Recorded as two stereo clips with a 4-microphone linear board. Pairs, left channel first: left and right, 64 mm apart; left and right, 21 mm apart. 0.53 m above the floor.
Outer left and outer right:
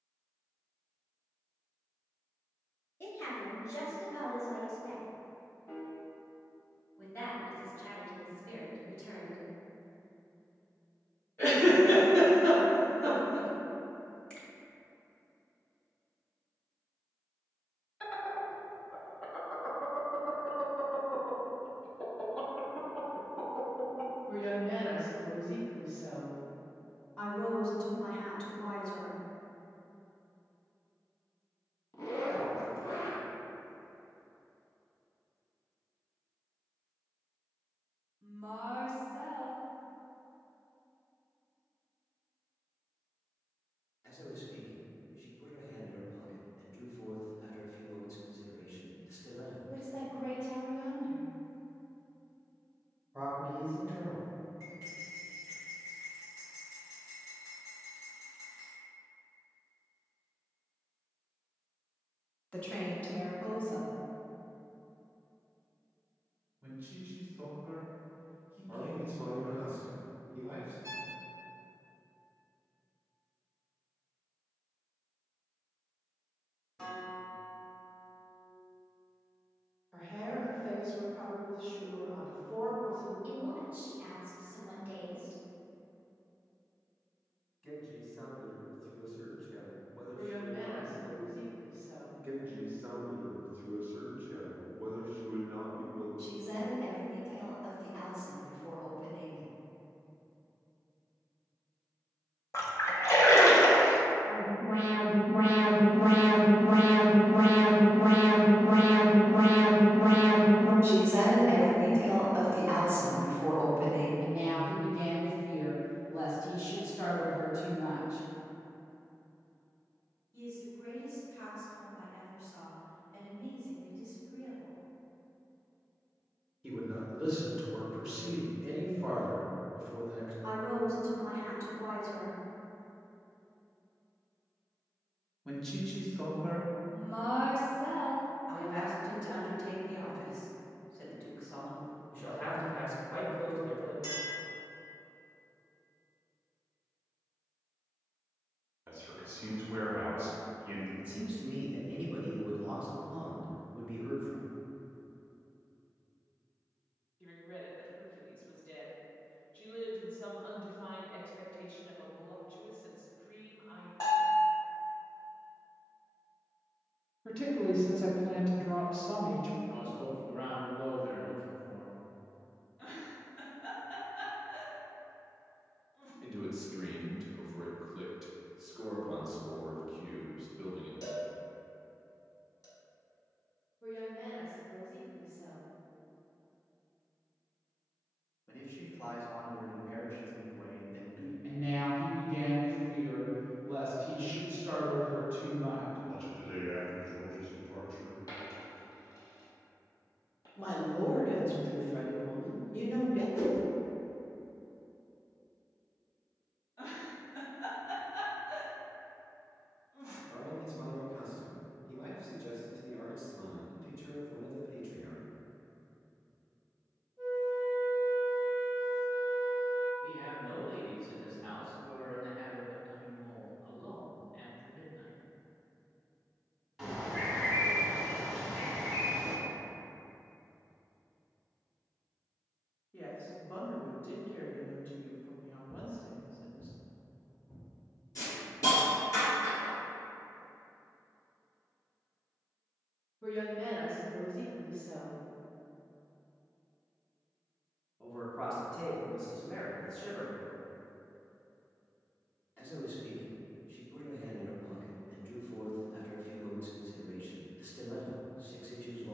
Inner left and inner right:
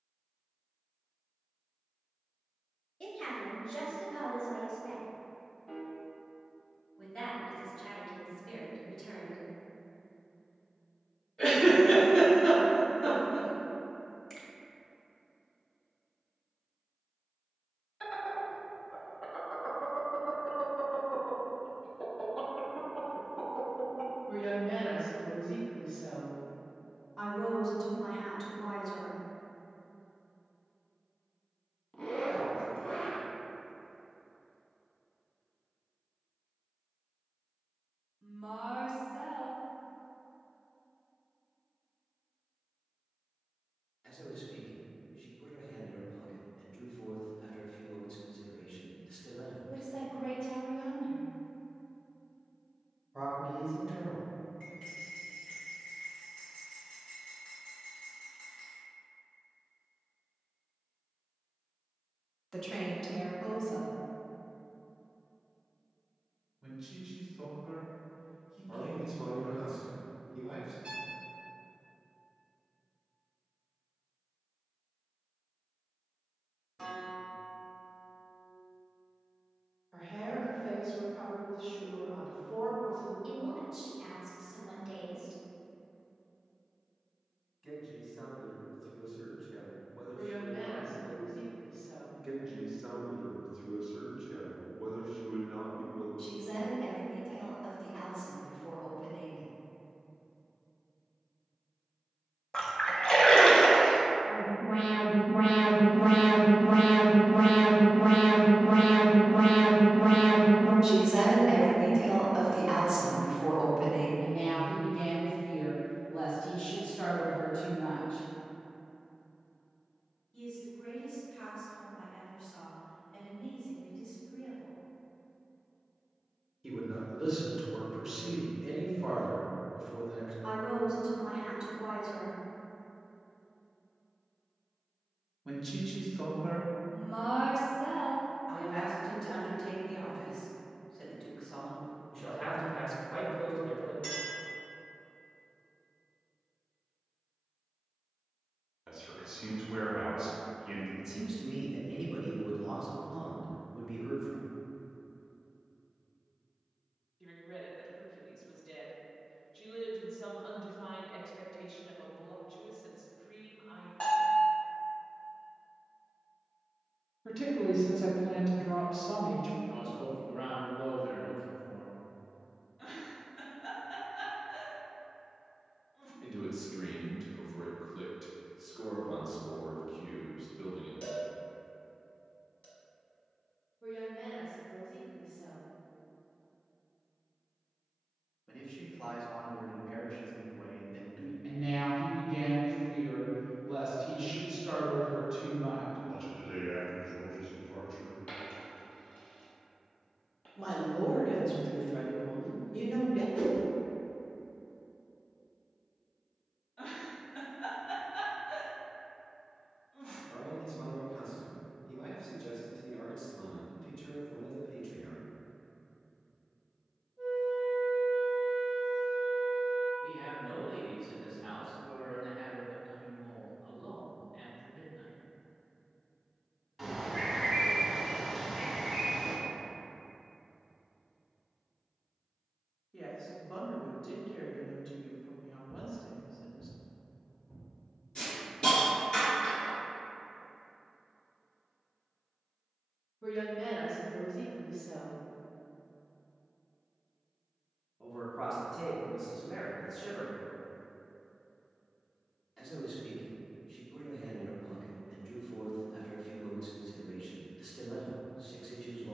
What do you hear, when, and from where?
3.0 s a woman speaking: 40° left (ahead or behind), 0.8 m; by 5.0 s 50° left (ahead or behind), 3 m
5.7 s a piano: 50° left (ahead or behind), 1.1 m
7.0 s a woman speaking: 35° left (ahead or behind), 1.8 m
11.4 s a giggle: 40° left (ahead or behind), 1.7 m
14.3 s a finger snap: 20° left (ahead or behind), 1.0 m
18.0 s laughter: 10° left (ahead or behind), 0.6 m
24.3 s a woman speaking: 45° left (ahead or behind), 1.9 m
27.2 s a woman speaking: 10° left (ahead or behind), 0.9 m
31.9 s a zipper: 65° left (ahead or behind), 0.7 m
38.2 s a woman speaking: 45° right (ahead or behind), 1.1 m
44.0 s a man speaking: 50° left (ahead or behind), 1.2 m
49.7 s a woman speaking: 45° left (ahead or behind), 1.8 m
53.1 s a man speaking: 25° right (ahead or behind), 1.2 m
54.6 s cutlery clinking: 55° left (ahead or behind), 1.6 m
62.5 s a woman speaking: 20° left (ahead or behind), 0.7 m
66.6 s a man speaking: 30° right (ahead or behind), 1.2 m
68.7 s a man speaking: 25° right (ahead or behind), 1.5 m
70.8 s a violin: 55° right (ahead or behind), 0.5 m
76.8 s a guitar: 10° left (ahead or behind), 1.4 m
79.9 s a woman speaking: 10° left (ahead or behind), 1.1 m
83.2 s a woman speaking: 25° right (ahead or behind), 1.0 m
87.6 s a man speaking: 10° left (ahead or behind), 1.3 m
90.1 s a woman speaking: 30° left (ahead or behind), 1.5 m
92.2 s a man speaking: 30° right (ahead or behind), 0.7 m
96.2 s a woman speaking: 45° left (ahead or behind), 1.2 m
102.5 s a splash: 50° left (ahead or behind), 0.5 m
104.3 s an alarm: 45° left (ahead or behind), 0.9 m
110.8 s a woman speaking: 40° right (ahead or behind), 1.0 m
114.2 s a woman speaking: 65° left (ahead or behind), 1.8 m
120.3 s a woman speaking: 55° left (ahead or behind), 1.4 m
126.6 s a man speaking: 5° right (ahead or behind), 0.7 m
130.4 s a woman speaking: 40° right (ahead or behind), 0.8 m
135.4 s a man speaking: 5° left (ahead or behind), 0.6 m
136.9 s a woman speaking: 15° left (ahead or behind), 1.0 m
138.5 s a woman speaking: 35° left (ahead or behind), 1.8 m
142.1 s a man speaking: 30° left (ahead or behind), 1.3 m
144.0 s a clink: 70° left (ahead or behind), 1.6 m
148.9 s a man speaking: 30° right (ahead or behind), 0.7 m
151.0 s a man speaking: 20° right (ahead or behind), 0.8 m
157.2 s a woman speaking: 20° left (ahead or behind), 0.8 m
164.0 s a bell: 65° left (ahead or behind), 1.2 m
167.2 s a woman speaking: 10° left (ahead or behind), 0.6 m
169.7 s a man speaking: 20° left (ahead or behind), 0.6 m
172.8 s a giggle: 15° left (ahead or behind), 1.1 m
176.2 s a man speaking: 5° right (ahead or behind), 0.6 m
181.0 s a cowbell: 75° left (ahead or behind), 0.9 m
183.8 s a woman speaking: 45° left (ahead or behind), 1.0 m
188.5 s a man speaking: 40° left (ahead or behind), 0.8 m
191.4 s a woman speaking: 30° right (ahead or behind), 1.3 m
196.1 s a man speaking: 10° left (ahead or behind), 1.0 m
198.3 s a dropped coin: 75° left (ahead or behind), 1.6 m
200.6 s a woman speaking: 25° left (ahead or behind), 1.0 m
203.3 s a whoosh: 50° left (ahead or behind), 0.8 m
206.8 s a giggle: 60° left (ahead or behind), 1.1 m
210.3 s a man speaking: 45° left (ahead or behind), 2.0 m
217.2 s a flute: 5° right (ahead or behind), 1.0 m
220.0 s a man speaking: 15° left (ahead or behind), 1.6 m
226.8 s a bird: 5° right (ahead or behind), 1.0 m
232.9 s a woman speaking: 30° left (ahead or behind), 0.9 m
235.7 s footsteps: 45° left (ahead or behind), 0.6 m
238.2 s a hiss: 55° left (ahead or behind), 1.5 m
243.2 s a woman speaking: 20° left (ahead or behind), 1.0 m
248.0 s a man speaking: 10° left (ahead or behind), 0.7 m
252.6 s a man speaking: 25° left (ahead or behind), 1.4 m